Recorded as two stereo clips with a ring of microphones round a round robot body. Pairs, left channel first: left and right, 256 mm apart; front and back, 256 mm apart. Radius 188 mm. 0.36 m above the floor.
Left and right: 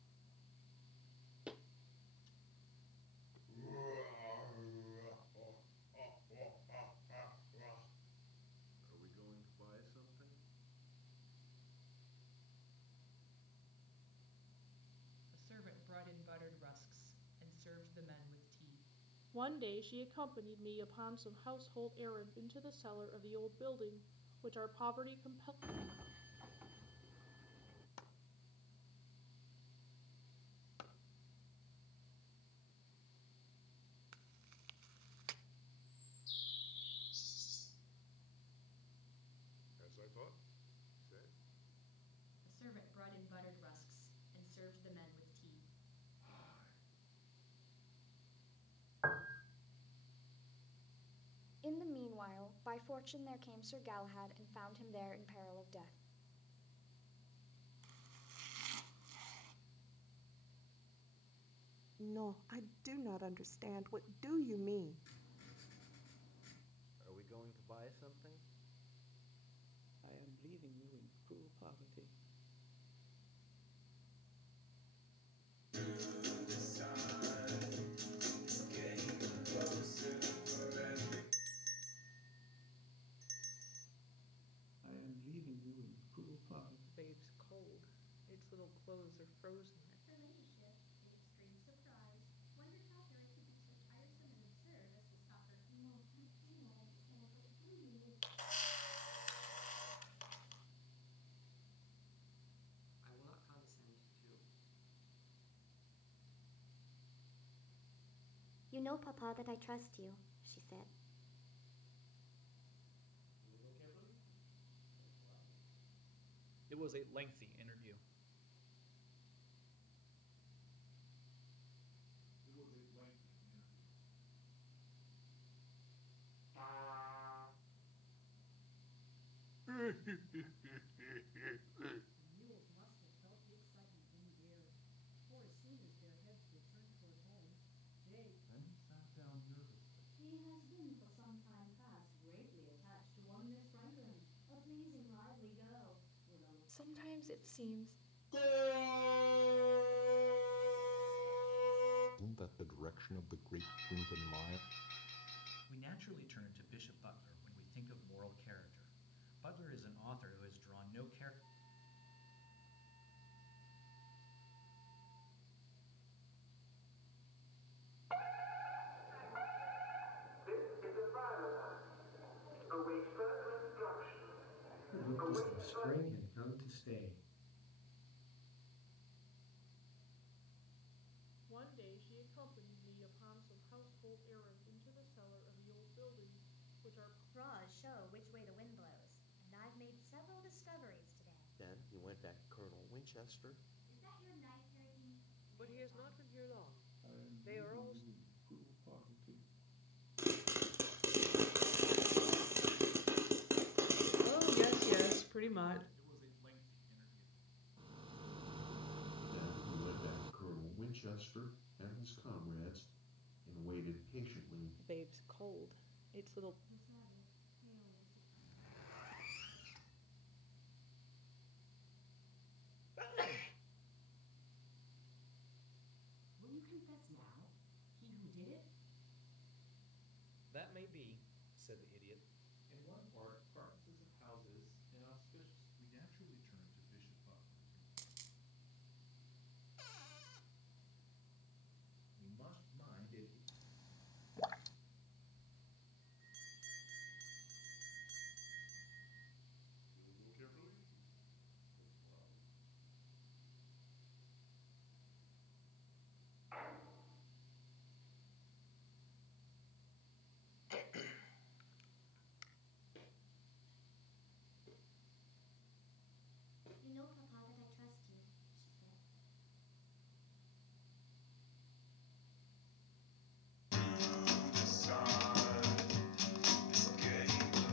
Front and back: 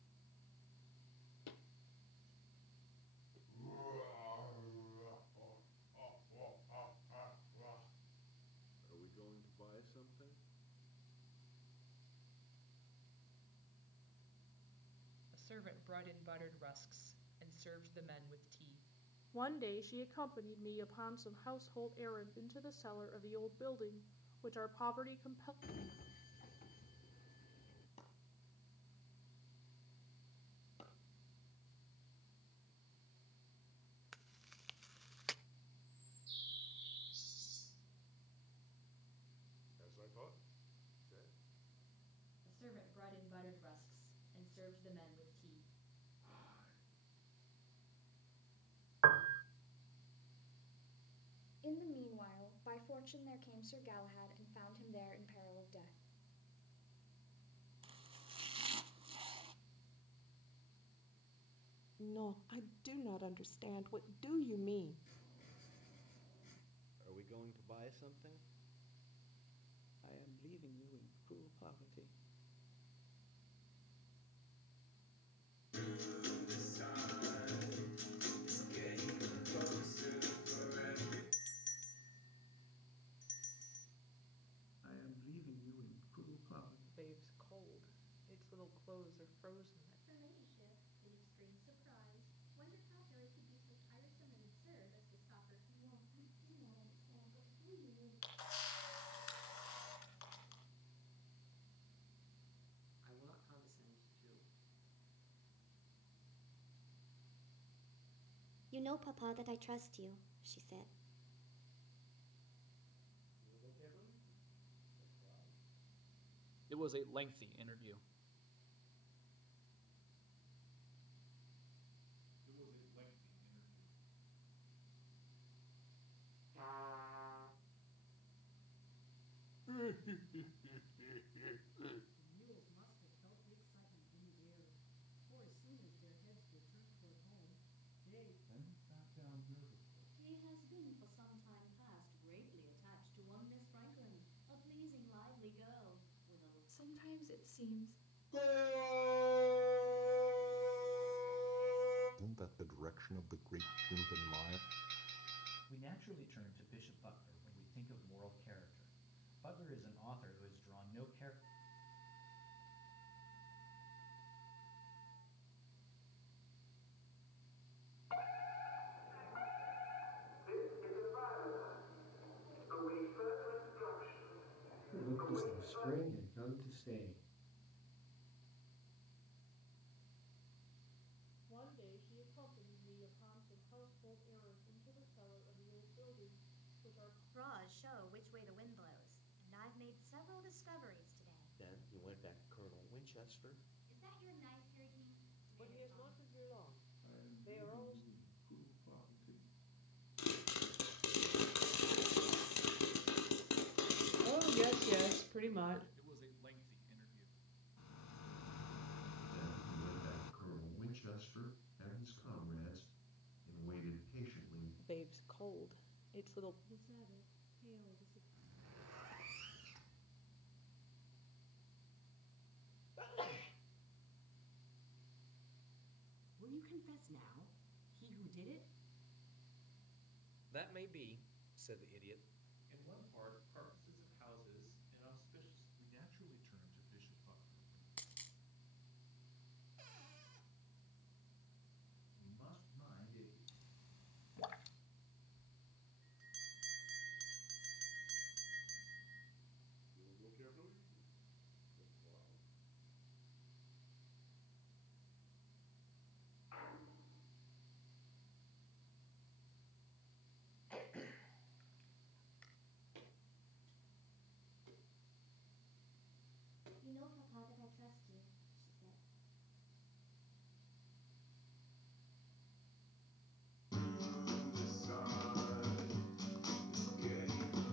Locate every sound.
1.5 s footsteps: 5° right, 0.7 m; by 3.4 s 105° left, 2 m
3.5 s laughter: 40° left, 8.5 m
8.8 s a man speaking: 70° right, 4 m
15.3 s a woman speaking: 140° right, 1.8 m
19.3 s a woman speaking: 55° right, 1.1 m
25.6 s a sliding door: 10° right, 0.7 m
28.0 s chopping: 70° left, 1.3 m
34.1 s chewing: 90° right, 0.6 m
35.8 s a bird: 120° left, 10 m
39.8 s a man speaking: 90° left, 1.6 m
42.5 s a woman speaking: 90° left, 5.5 m
46.2 s whispering: 95° left, 6.5 m
49.0 s a piano: 175° right, 0.7 m
51.6 s a woman speaking: straight ahead, 1.6 m
57.8 s chopping: 110° right, 0.9 m
62.0 s a woman speaking: 30° right, 0.9 m
65.1 s writing: 70° left, 7 m
67.0 s a man speaking: 160° right, 1.0 m
70.0 s a man speaking: 45° right, 1.0 m
75.7 s a guitar: 40° right, 5.5 m
81.3 s a doorbell: 50° right, 2 m
84.8 s a man speaking: 25° right, 4 m
86.9 s a woman speaking: 90° left, 1.6 m
90.1 s a woman speaking: 130° left, 6 m
95.7 s a woman speaking: 120° left, 6.5 m
98.2 s a camera shutter: 30° left, 4 m
103.0 s a man speaking: 125° left, 3.5 m
108.7 s a woman speaking: 165° left, 1.0 m
113.4 s a man speaking: 105° left, 9.5 m
116.7 s a man speaking: 120° right, 1.0 m
122.5 s a man speaking: 170° left, 7.5 m
126.5 s a trumpet: 115° left, 8 m
129.7 s laughter: 10° right, 1.1 m
132.2 s a woman speaking: 40° right, 4.5 m
138.5 s a man speaking: 120° left, 1.9 m
140.2 s a woman speaking: straight behind, 9 m
146.7 s a woman speaking: 5° left, 2 m
148.3 s a shout: 65° left, 9.5 m
152.2 s a man speaking: 125° left, 0.8 m
153.6 s a bell: 160° left, 7.5 m
155.7 s a man speaking: 80° left, 2.5 m
161.4 s a flute: 125° right, 1.0 m
168.1 s a fire alarm: 5° right, 6.5 m
174.9 s a man speaking: 85° left, 6 m
181.5 s a woman speaking: 70° left, 1.6 m
187.3 s a woman speaking: 145° left, 1.7 m
191.6 s a man speaking: 40° left, 1.5 m
193.9 s a woman speaking: 155° left, 6.5 m
195.6 s a woman speaking: 65° left, 1.5 m
197.0 s a man speaking: 20° right, 7.5 m
200.2 s a pop: 10° right, 1.9 m
204.2 s a woman speaking: 125° left, 1.4 m
206.0 s a man speaking: 135° right, 3 m
207.8 s a rattle: 15° right, 0.6 m
209.3 s a man speaking: 25° left, 5.5 m
214.8 s a woman speaking: 50° right, 1.1 m
216.6 s a woman speaking: 120° right, 4 m
218.3 s a zipper: 130° left, 1.2 m
223.0 s a sneeze: 60° left, 1.3 m
226.4 s a woman speaking: 140° right, 4 m
230.5 s a man speaking: 140° right, 1.6 m
232.7 s a man speaking: 160° left, 7.5 m
235.8 s a man speaking: 150° left, 3 m
238.0 s a dropped coin: 85° right, 1.9 m
239.8 s a cupboard door: 115° left, 1.1 m
242.2 s a man speaking: 35° left, 8 m
243.5 s a pop: 15° left, 1.0 m
245.4 s a bell: 150° right, 6 m
249.9 s a man speaking: 110° left, 6 m
256.5 s a clunk: 5° right, 2.5 m
260.7 s throat clearing: 85° left, 1.4 m
262.9 s footsteps: 150° left, 5 m; by 266.8 s 165° left, 9 m
266.8 s a woman speaking: 110° left, 6 m
273.7 s a guitar: 80° left, 0.8 m